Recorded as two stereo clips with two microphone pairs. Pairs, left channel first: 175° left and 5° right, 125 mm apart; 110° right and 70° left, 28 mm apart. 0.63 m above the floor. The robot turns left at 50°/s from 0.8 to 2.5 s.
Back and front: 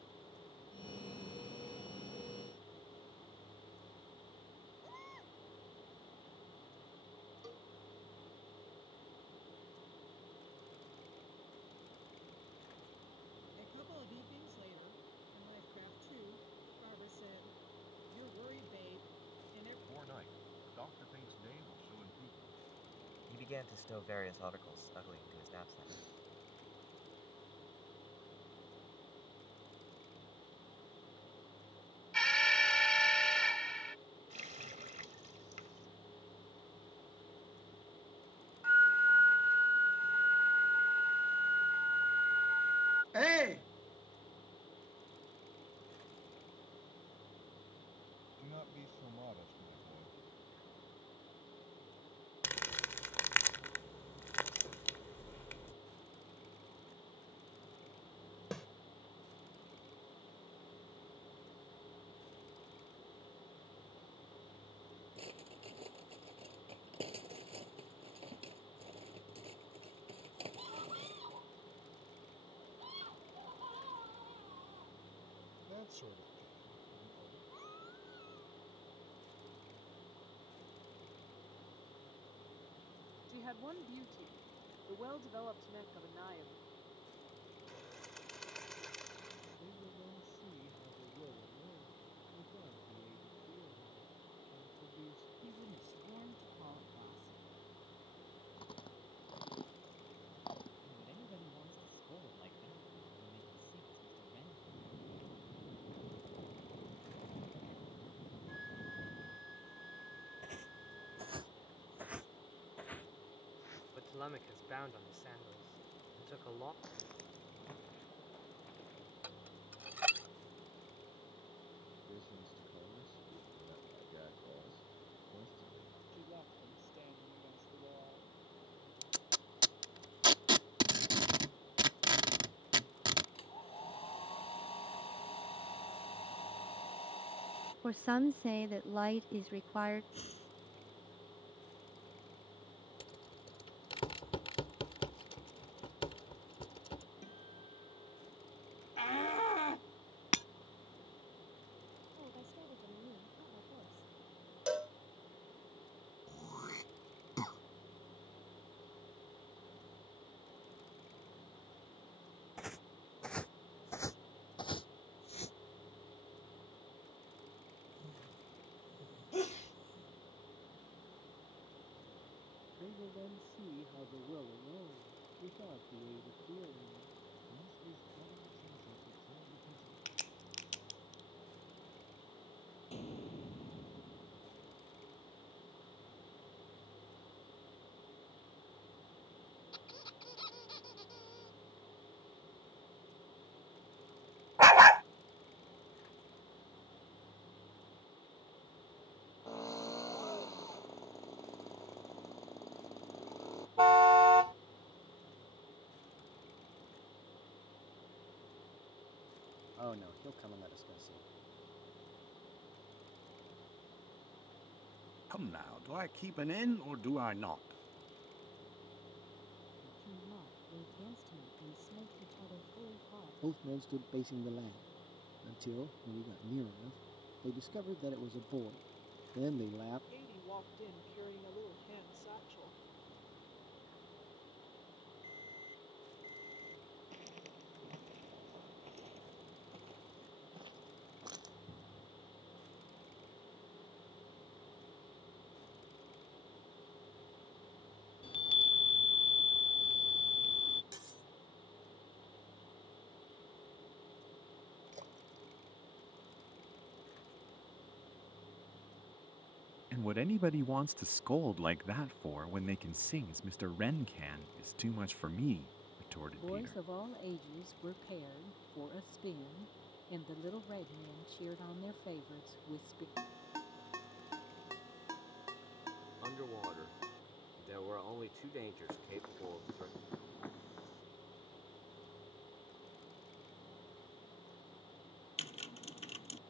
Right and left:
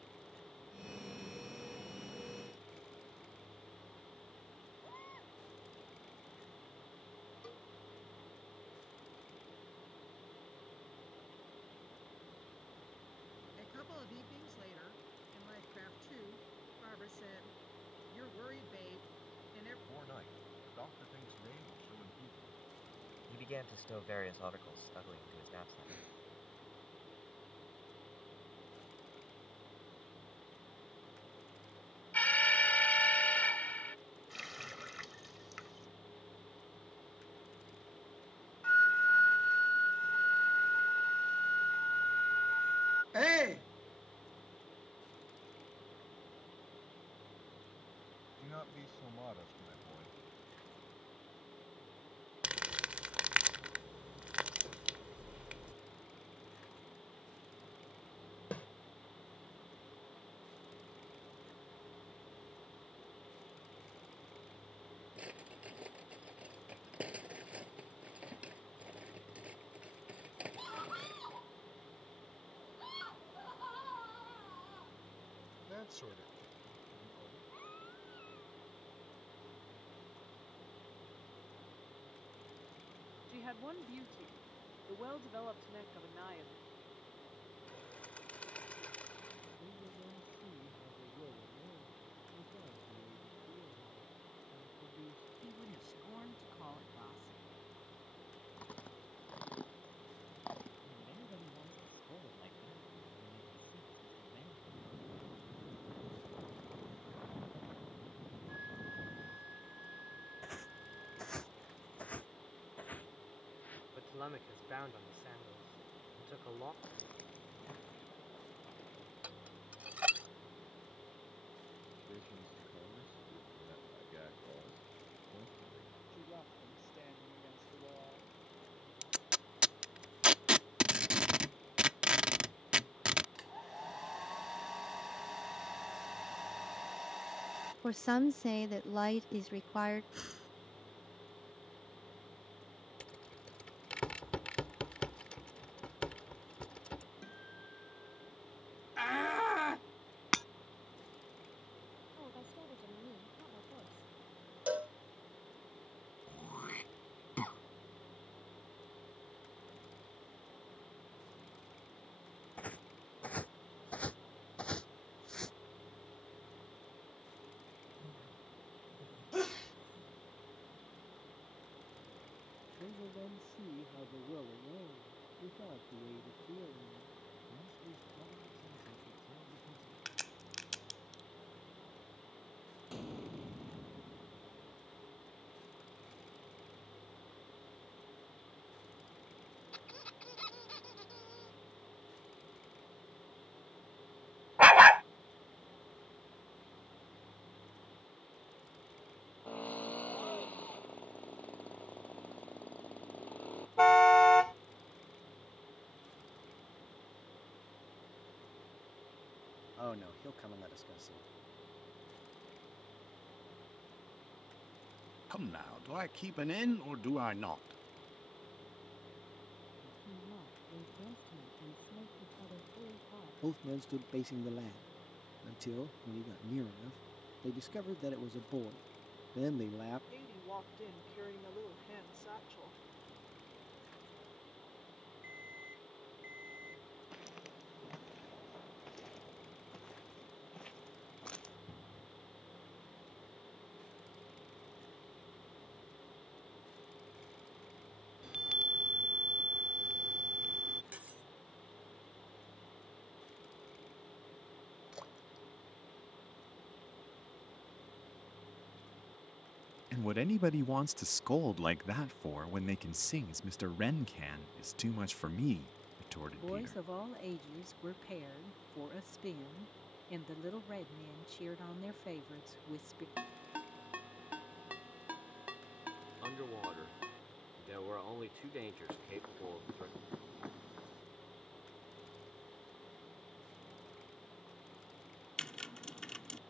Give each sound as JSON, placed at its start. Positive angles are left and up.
{"t": 4.8, "sound": "a baby crying", "azimuth_deg": -90}
{"t": 7.4, "sound": "a cowbell", "azimuth_deg": -65}
{"t": 13.6, "sound": "a woman speaking", "azimuth_deg": -35}
{"t": 19.9, "sound": "a man speaking", "azimuth_deg": -80}
{"t": 23.3, "sound": "a man speaking", "azimuth_deg": -115}
{"t": 25.9, "sound": "a whoosh", "azimuth_deg": 50}
{"t": 32.1, "sound": "an alarm", "azimuth_deg": -100}
{"t": 34.3, "sound": "a running tap", "azimuth_deg": -15}
{"t": 38.6, "sound": "a flute", "azimuth_deg": -75}
{"t": 43.1, "sound": "a shout", "azimuth_deg": 70}
{"t": 48.4, "sound": "a man speaking", "azimuth_deg": -15}
{"t": 52.4, "sound": "crumpling", "azimuth_deg": 105}
{"t": 58.5, "sound": "a snare drum", "azimuth_deg": -95}
{"t": 65.2, "sound": "a drawer", "azimuth_deg": 35}
{"t": 70.6, "sound": "a scream", "azimuth_deg": -35}
{"t": 75.7, "sound": "a man speaking", "azimuth_deg": -5}
{"t": 77.5, "sound": "a baby crying", "azimuth_deg": -120}
{"t": 83.3, "sound": "a woman speaking", "azimuth_deg": 50}
{"t": 87.7, "sound": "a bird", "azimuth_deg": -95}
{"t": 89.6, "sound": "a man speaking", "azimuth_deg": 85}
{"t": 95.4, "sound": "a woman speaking", "azimuth_deg": -25}
{"t": 98.6, "sound": "chewing", "azimuth_deg": -135}
{"t": 100.8, "sound": "a man speaking", "azimuth_deg": -110}
{"t": 104.7, "sound": "snoring", "azimuth_deg": 165}
{"t": 108.5, "sound": "a flute", "azimuth_deg": 85}
{"t": 110.4, "sound": "footsteps", "azimuth_deg": -10}
{"t": 114.0, "sound": "a man speaking", "azimuth_deg": 80}
{"t": 116.8, "sound": "footsteps", "azimuth_deg": -100}
{"t": 119.2, "sound": "dishes clattering", "azimuth_deg": 70}
{"t": 122.1, "sound": "a man speaking", "azimuth_deg": 50}
{"t": 126.1, "sound": "a woman speaking", "azimuth_deg": -35}
{"t": 129.0, "sound": "tape being pulled", "azimuth_deg": 30}
{"t": 133.3, "sound": "a hair dryer", "azimuth_deg": 140}
{"t": 137.8, "sound": "a woman speaking", "azimuth_deg": -70}
{"t": 140.1, "sound": "a whoosh", "azimuth_deg": 145}
{"t": 143.0, "sound": "a rattle", "azimuth_deg": -150}
{"t": 147.2, "sound": "a guitar", "azimuth_deg": -175}
{"t": 149.0, "sound": "a shout", "azimuth_deg": 165}
{"t": 150.3, "sound": "breaking glass", "azimuth_deg": 170}
{"t": 152.2, "sound": "a woman speaking", "azimuth_deg": 20}
{"t": 154.7, "sound": "a cowbell", "azimuth_deg": 80}
{"t": 156.3, "sound": "throat clearing", "azimuth_deg": -125}
{"t": 162.6, "sound": "footsteps", "azimuth_deg": -90}
{"t": 167.9, "sound": "a whoosh", "azimuth_deg": 40}
{"t": 169.3, "sound": "a sneeze", "azimuth_deg": -175}
{"t": 172.8, "sound": "a man speaking", "azimuth_deg": -65}
{"t": 177.5, "sound": "a man speaking", "azimuth_deg": -5}
{"t": 180.1, "sound": "a crack", "azimuth_deg": 170}
{"t": 182.9, "sound": "an explosion", "azimuth_deg": 150}
{"t": 189.7, "sound": "a squeak", "azimuth_deg": -135}
{"t": 194.6, "sound": "a dog barking", "azimuth_deg": 55}
{"t": 199.5, "sound": "a drill", "azimuth_deg": -120}
{"t": 203.8, "sound": "a car horn", "azimuth_deg": -50}
{"t": 209.8, "sound": "a man speaking", "azimuth_deg": -15}
{"t": 215.3, "sound": "a man speaking", "azimuth_deg": 35}
{"t": 219.8, "sound": "a woman speaking", "azimuth_deg": -95}
{"t": 223.4, "sound": "a man speaking", "azimuth_deg": -15}
{"t": 230.1, "sound": "a woman speaking", "azimuth_deg": -165}
{"t": 235.2, "sound": "an alarm clock", "azimuth_deg": 50}
{"t": 237.1, "sound": "footsteps", "azimuth_deg": 5}
{"t": 241.7, "sound": "a cupboard door", "azimuth_deg": -15}
{"t": 248.2, "sound": "a chime", "azimuth_deg": 130}
{"t": 250.9, "sound": "cutlery clinking", "azimuth_deg": 50}
{"t": 254.9, "sound": "a splash", "azimuth_deg": 10}
{"t": 259.9, "sound": "a man speaking", "azimuth_deg": -45}
{"t": 266.4, "sound": "a woman speaking", "azimuth_deg": -170}
{"t": 273.2, "sound": "a ringtone", "azimuth_deg": 60}
{"t": 276.2, "sound": "a man speaking", "azimuth_deg": 55}
{"t": 278.9, "sound": "running footsteps", "azimuth_deg": 70}
{"t": 285.4, "sound": "typing on a keyboard", "azimuth_deg": -160}